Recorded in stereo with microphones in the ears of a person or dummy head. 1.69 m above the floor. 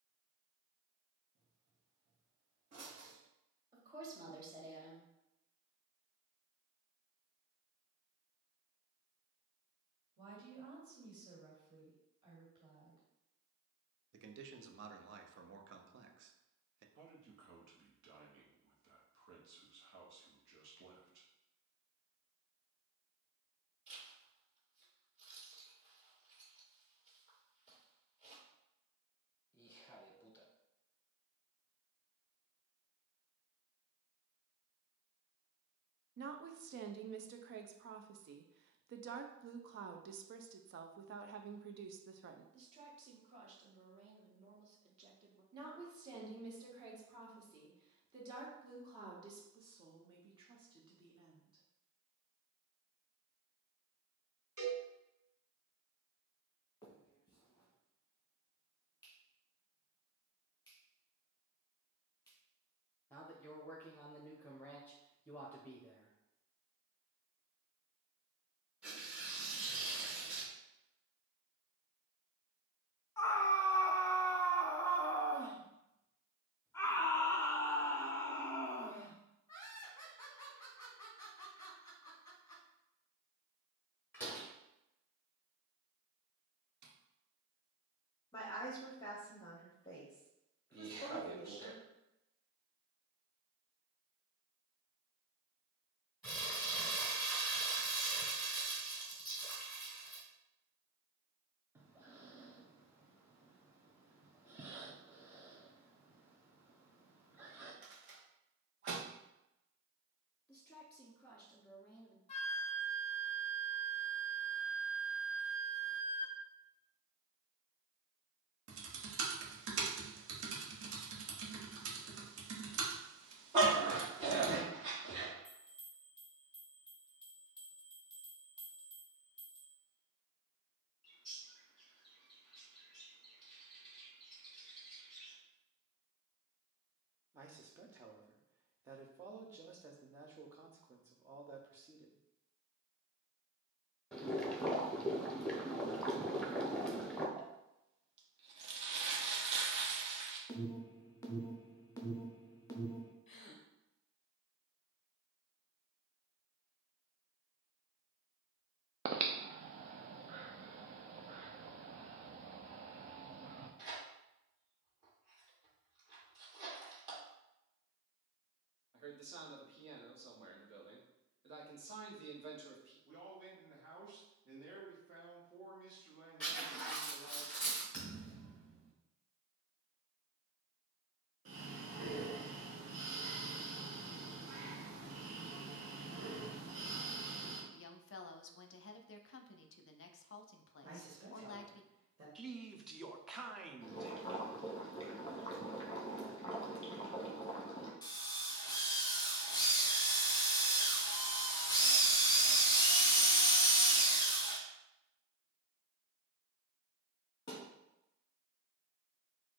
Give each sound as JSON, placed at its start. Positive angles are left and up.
{"t": 1.4, "sound": "a pop", "side_deg": -40, "distance_m": 1.3}
{"t": 3.7, "sound": "a woman speaking", "side_deg": -20, "distance_m": 1.9}
{"t": 10.2, "sound": "a woman speaking", "side_deg": -30, "distance_m": 2.0}
{"t": 14.1, "sound": "a man speaking", "side_deg": -70, "distance_m": 0.8}
{"t": 16.9, "sound": "a man speaking", "side_deg": -75, "distance_m": 1.0}
{"t": 23.9, "sound": "a zipper", "side_deg": -35, "distance_m": 2.0}
{"t": 29.5, "sound": "a man speaking", "side_deg": 15, "distance_m": 1.2}
{"t": 36.2, "sound": "a woman speaking", "side_deg": -60, "distance_m": 0.5}
{"t": 42.5, "sound": "a woman speaking", "side_deg": -40, "distance_m": 1.4}
{"t": 45.5, "sound": "a woman speaking", "side_deg": -25, "distance_m": 1.6}
{"t": 49.5, "sound": "a woman speaking", "side_deg": -30, "distance_m": 1.1}
{"t": 54.6, "sound": "a cowbell", "side_deg": -20, "distance_m": 2.5}
{"t": 56.8, "sound": "a finger snap", "side_deg": 25, "distance_m": 1.3}
{"t": 63.1, "sound": "a man speaking", "side_deg": 15, "distance_m": 0.7}
{"t": 68.8, "sound": "tearing paper", "side_deg": -5, "distance_m": 1.4}
{"t": 73.2, "sound": "a scream", "side_deg": 15, "distance_m": 0.7}
{"t": 79.5, "sound": "laughter", "side_deg": 20, "distance_m": 1.5}
{"t": 84.1, "sound": "a door slam", "side_deg": 10, "distance_m": 0.8}
{"t": 86.8, "sound": "tapping", "side_deg": -65, "distance_m": 1.4}
{"t": 88.3, "sound": "a woman speaking", "side_deg": 20, "distance_m": 0.9}
{"t": 90.7, "sound": "a man speaking", "side_deg": -25, "distance_m": 0.8}
{"t": 96.2, "sound": "crumpling", "side_deg": 0, "distance_m": 2.5}
{"t": 101.8, "sound": "breathing", "side_deg": -15, "distance_m": 0.9}
{"t": 107.8, "sound": "a rattle", "side_deg": -40, "distance_m": 1.1}
{"t": 110.5, "sound": "a woman speaking", "side_deg": 10, "distance_m": 1.6}
{"t": 112.3, "sound": "a flute", "side_deg": 40, "distance_m": 0.6}
{"t": 118.7, "sound": "typing on a keyboard", "side_deg": -85, "distance_m": 1.1}
{"t": 123.5, "sound": "a dog barking", "side_deg": -40, "distance_m": 1.5}
{"t": 125.4, "sound": "a bell", "side_deg": 5, "distance_m": 1.7}
{"t": 131.0, "sound": "a bird", "side_deg": 5, "distance_m": 1.7}
{"t": 137.3, "sound": "a man speaking", "side_deg": -15, "distance_m": 0.5}
{"t": 144.1, "sound": "boiling", "side_deg": 5, "distance_m": 0.7}
{"t": 147.4, "sound": "crumpling", "side_deg": -35, "distance_m": 0.9}
{"t": 150.5, "sound": "an alarm", "side_deg": 20, "distance_m": 0.6}
{"t": 153.3, "sound": "a gasp", "side_deg": 40, "distance_m": 0.6}
{"t": 159.1, "sound": "breathing", "side_deg": -40, "distance_m": 0.6}
{"t": 163.8, "sound": "tearing paper", "side_deg": -30, "distance_m": 2.0}
{"t": 168.9, "sound": "a man speaking", "side_deg": -35, "distance_m": 1.2}
{"t": 173.1, "sound": "a man speaking", "side_deg": -30, "distance_m": 1.7}
{"t": 176.4, "sound": "a zipper", "side_deg": 5, "distance_m": 1.3}
{"t": 177.9, "sound": "a thud", "side_deg": 5, "distance_m": 2.0}
{"t": 181.4, "sound": "breathing", "side_deg": -40, "distance_m": 1.6}
{"t": 187.7, "sound": "a woman speaking", "side_deg": 80, "distance_m": 0.5}
{"t": 190.8, "sound": "a man speaking", "side_deg": -40, "distance_m": 1.8}
{"t": 192.3, "sound": "a man speaking", "side_deg": -5, "distance_m": 0.6}
{"t": 193.8, "sound": "boiling", "side_deg": 25, "distance_m": 0.9}
{"t": 198.0, "sound": "a drill", "side_deg": 20, "distance_m": 0.8}
{"t": 207.5, "sound": "a thud", "side_deg": 25, "distance_m": 1.3}